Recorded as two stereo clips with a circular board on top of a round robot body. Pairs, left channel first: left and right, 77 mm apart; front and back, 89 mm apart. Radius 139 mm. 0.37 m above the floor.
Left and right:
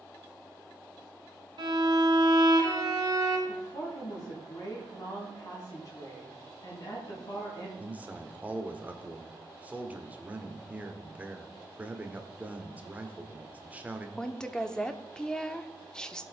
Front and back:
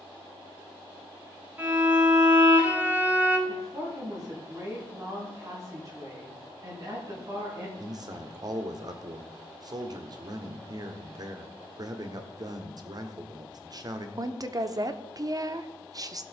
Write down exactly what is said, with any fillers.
Inside, all was uproar. Soldiers running here and there, grabbing up guns, rifle belts, and shouting, "Und Gazette, Pierre?" She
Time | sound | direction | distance
1.6 | a violin | 110° right | 3 m
3.5 | a woman speaking | 130° left | 5.5 m
7.8 | a man speaking | 155° right | 1.6 m
14.2 | a woman speaking | 165° left | 1.1 m